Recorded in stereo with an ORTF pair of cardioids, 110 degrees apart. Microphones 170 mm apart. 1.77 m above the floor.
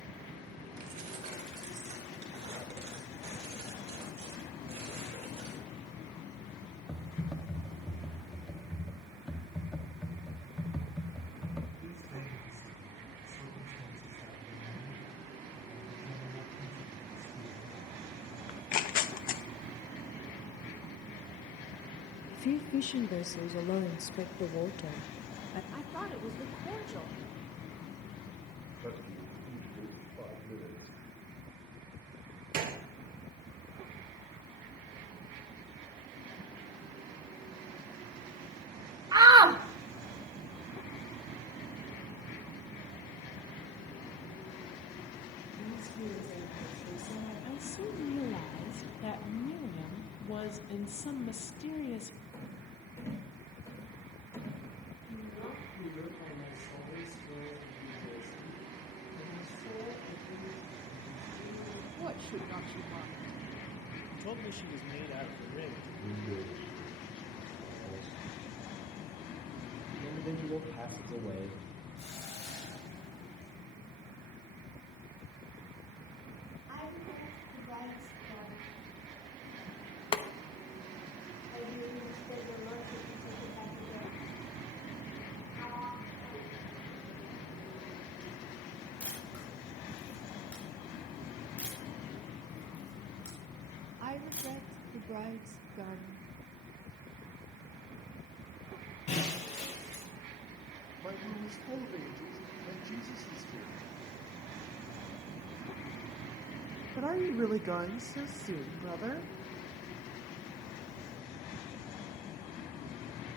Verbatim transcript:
Few fishing vessels alone speck the water. But I thought it was the cordial. Ah! I soon realized that Miriam was in some mysterious What should not she want? She told me she was made out of the ring. And then you will pass it away. I will provide stuff. I will instead of lots of people to back again. I regret the bride's garden. My room is full of angels, and Jesus is here. But are you really going so soon, brother?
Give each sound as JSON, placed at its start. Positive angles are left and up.
{"t": 0.8, "sound": "keys jangling", "azimuth_deg": -55, "distance_m": 2.0}
{"t": 6.9, "sound": "typing on a keyboard", "azimuth_deg": 0, "distance_m": 1.5}
{"t": 11.8, "sound": "a man speaking", "azimuth_deg": -15, "distance_m": 7.5}
{"t": 18.5, "sound": "tearing paper", "azimuth_deg": 60, "distance_m": 0.6}
{"t": 22.3, "sound": "a woman speaking", "azimuth_deg": 50, "distance_m": 0.8}
{"t": 25.7, "sound": "a woman speaking", "azimuth_deg": 0, "distance_m": 1.0}
{"t": 28.8, "sound": "a man speaking", "azimuth_deg": -10, "distance_m": 3.5}
{"t": 32.5, "sound": "a gunshot", "azimuth_deg": -60, "distance_m": 1.1}
{"t": 39.1, "sound": "a shout", "azimuth_deg": -25, "distance_m": 0.9}
{"t": 45.5, "sound": "a woman speaking", "azimuth_deg": 55, "distance_m": 3.5}
{"t": 47.5, "sound": "a woman speaking", "azimuth_deg": 35, "distance_m": 1.0}
{"t": 52.3, "sound": "a rattle", "azimuth_deg": 20, "distance_m": 3.5}
{"t": 55.1, "sound": "a woman speaking", "azimuth_deg": 45, "distance_m": 5.0}
{"t": 62.0, "sound": "a woman speaking", "azimuth_deg": -30, "distance_m": 0.8}
{"t": 64.1, "sound": "a man speaking", "azimuth_deg": 55, "distance_m": 1.0}
{"t": 66.0, "sound": "a man speaking", "azimuth_deg": 5, "distance_m": 5.0}
{"t": 69.9, "sound": "a man speaking", "azimuth_deg": -5, "distance_m": 1.9}
{"t": 72.0, "sound": "a hiss", "azimuth_deg": 40, "distance_m": 5.0}
{"t": 76.7, "sound": "a woman speaking", "azimuth_deg": -20, "distance_m": 8.5}
{"t": 80.1, "sound": "boiling", "azimuth_deg": 30, "distance_m": 1.0}
{"t": 81.5, "sound": "a woman speaking", "azimuth_deg": 15, "distance_m": 4.5}
{"t": 85.6, "sound": "a sliding door", "azimuth_deg": 5, "distance_m": 4.5}
{"t": 89.0, "sound": "a camera shutter", "azimuth_deg": 10, "distance_m": 7.0}
{"t": 94.0, "sound": "a woman speaking", "azimuth_deg": -45, "distance_m": 0.5}
{"t": 99.1, "sound": "breaking glass", "azimuth_deg": 40, "distance_m": 6.5}
{"t": 101.0, "sound": "a man speaking", "azimuth_deg": -25, "distance_m": 1.2}
{"t": 107.0, "sound": "a woman speaking", "azimuth_deg": -20, "distance_m": 0.7}